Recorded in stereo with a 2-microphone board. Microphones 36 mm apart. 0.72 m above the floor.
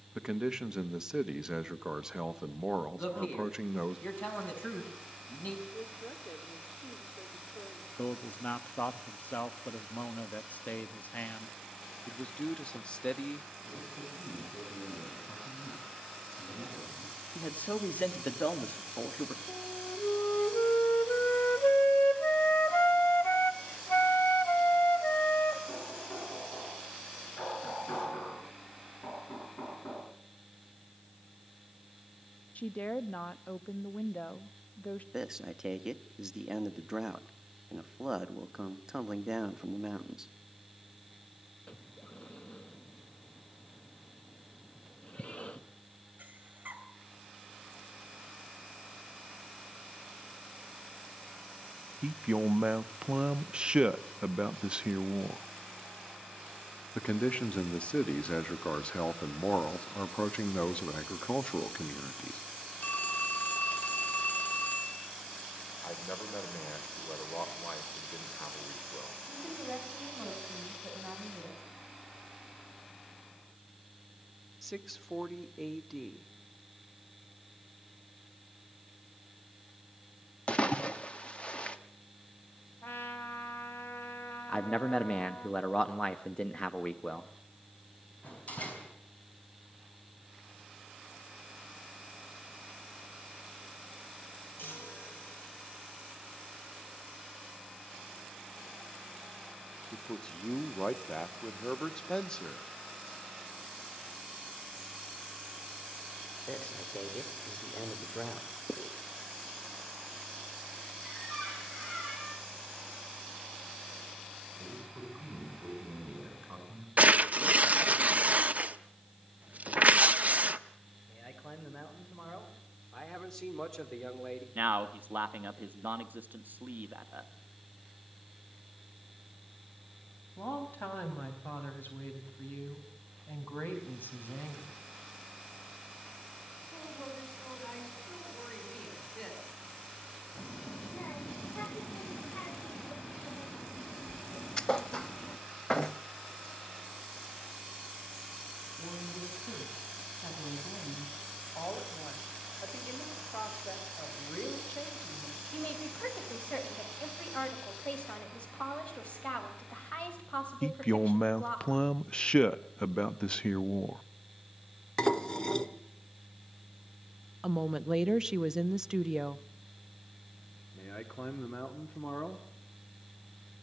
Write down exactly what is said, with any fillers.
The conditions in the cities as regards health and morals Look are here. approaching those. You're telling the truth. You need. Philip was not thought of himself, but of Mona that stayed his hand. It was due to some steady. He had so resented the dullness of Paul Hubert. She dared not open the window, though. This, I take it, is the end of the drought, and a flood will come tumbling down from the mountains. Keep your mouth plumb shut about this here war. The conditions in the cities as regards health and morals are approaching those of agricultural communities. I've never met a man who had a rotten life and didn't have a weak will. You can direct the emotions, but not in this. six forty A D I've never met a man who led a rotten life and didn't have a weak will. He puts you right back with Herbert Spencer. This, I take it, is the end of the drought. Seen much of the young lady. Now he's laughing up his non-existent sleeve at her. Long time my father has waited for you, and great is his anger. Oh, well, you're so nice. Don't worry me a bit. None. Happy said he had a big gift for the house. Warrior was cursed, Pepper blamed. All at once. At the imminent prospect of really changing him. You may be perfectly certain that every article placed on it was polished or scoured to the highest possible Keep perfection. Keep your mouth plumb shut about this here war. A moment later, she was in the studio. May I climb the mountain tomorrow?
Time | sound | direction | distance
0.1 | a man speaking | 20° right (ahead or behind) | 1.0 m
3.0 | a man speaking | 55° left (ahead or behind) | 6 m
5.7 | a woman speaking | 65° left (ahead or behind) | 2.5 m
8.0 | a man speaking | 50° left (ahead or behind) | 0.7 m
12.1 | a man speaking | 30° left (ahead or behind) | 0.6 m
13.7 | a man speaking | 65° left (ahead or behind) | 8 m
17.4 | a man speaking | 50° left (ahead or behind) | 1.6 m
19.5 | a flute | 60° left (ahead or behind) | 1.2 m
25.7 | knocking | 75° left (ahead or behind) | 9.5 m
32.5 | a woman speaking | 40° left (ahead or behind) | 0.6 m
35.1 | a man speaking | 15° right (ahead or behind) | 0.9 m
41.7 | breathing | 35° left (ahead or behind) | 0.9 m
46.2 | breathing | 45° right (ahead or behind) | 2.5 m
52.0 | a man speaking | 30° right (ahead or behind) | 0.5 m
57.0 | a man speaking | 35° left (ahead or behind) | 0.9 m
62.8 | a phone ringing | 70° left (ahead or behind) | 1.1 m
65.8 | a man speaking | 60° left (ahead or behind) | 2.5 m
69.3 | a woman speaking | 10° left (ahead or behind) | 6.5 m
74.6 | a woman speaking | 5° left (ahead or behind) | 1.0 m
80.5 | a splash | 35° left (ahead or behind) | 1.2 m
82.8 | a trumpet | 80° left | 1.6 m
84.5 | a man speaking | 25° left (ahead or behind) | 0.8 m
88.2 | a door slam | 45° left (ahead or behind) | 5 m
94.6 | a chime | 75° left (ahead or behind) | 5.5 m
99.9 | a man speaking | 20° left (ahead or behind) | 0.9 m
106.5 | a man speaking | 30° left (ahead or behind) | 2.5 m
108.7 | a zipper | 45° left (ahead or behind) | 4 m
111.0 | a squeak | 20° left (ahead or behind) | 9 m
114.6 | a man speaking | 25° right (ahead or behind) | 6 m
117.0 | tearing paper | 45° right (ahead or behind) | 0.6 m
121.1 | a man speaking | 25° left (ahead or behind) | 3.5 m
122.9 | a man speaking | 15° left (ahead or behind) | 2 m
124.5 | a man speaking | 60° right (ahead or behind) | 0.9 m
130.4 | a woman speaking | 65° left (ahead or behind) | 4 m
136.7 | a woman speaking | 25° left (ahead or behind) | 5 m
140.3 | a child speaking | 55° left (ahead or behind) | 0.8 m
144.6 | a thud | 25° left (ahead or behind) | 0.7 m
148.8 | a woman speaking | 60° left (ahead or behind) | 4.5 m
151.6 | a woman speaking | 80° left | 4 m
155.5 | a woman speaking | 40° left (ahead or behind) | 4 m
160.6 | a man speaking | 25° left (ahead or behind) | 0.5 m
165.0 | dishes clattering | 25° left (ahead or behind) | 1.3 m
167.4 | a woman speaking | 20° right (ahead or behind) | 0.5 m
170.7 | a man speaking | 40° left (ahead or behind) | 1.3 m